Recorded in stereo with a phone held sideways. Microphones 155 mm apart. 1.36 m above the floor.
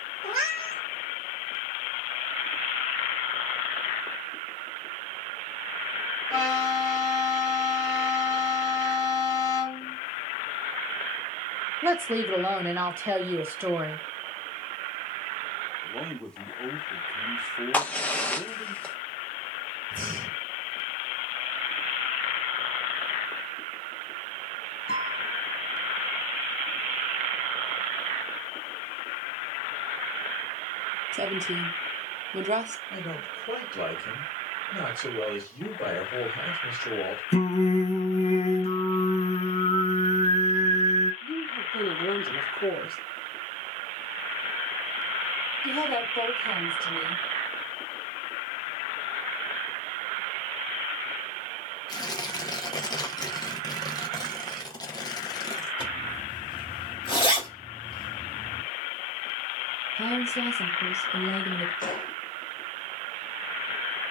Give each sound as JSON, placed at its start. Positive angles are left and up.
{"t": 0.2, "sound": "a cat meowing", "side_deg": 70, "distance_m": 2.5}
{"t": 6.3, "sound": "a violin", "side_deg": 25, "distance_m": 1.2}
{"t": 11.8, "sound": "a woman speaking", "side_deg": -15, "distance_m": 0.8}
{"t": 15.8, "sound": "a man speaking", "side_deg": 5, "distance_m": 1.0}
{"t": 17.7, "sound": "a crack", "side_deg": 10, "distance_m": 0.8}
{"t": 19.9, "sound": "breathing", "side_deg": -60, "distance_m": 1.2}
{"t": 24.9, "sound": "a guitar", "side_deg": 75, "distance_m": 3.0}
{"t": 31.1, "sound": "a woman speaking", "side_deg": -50, "distance_m": 0.6}
{"t": 32.9, "sound": "a man speaking", "side_deg": 85, "distance_m": 2.5}
{"t": 37.3, "sound": "singing", "side_deg": 45, "distance_m": 0.7}
{"t": 41.2, "sound": "a woman speaking", "side_deg": 75, "distance_m": 1.3}
{"t": 45.6, "sound": "a woman speaking", "side_deg": 65, "distance_m": 2.5}
{"t": 51.9, "sound": "tearing paper", "side_deg": 25, "distance_m": 0.6}
{"t": 55.8, "sound": "a zipper", "side_deg": 35, "distance_m": 1.5}
{"t": 60.0, "sound": "a woman speaking", "side_deg": 45, "distance_m": 1.0}
{"t": 61.8, "sound": "a gunshot", "side_deg": 60, "distance_m": 0.6}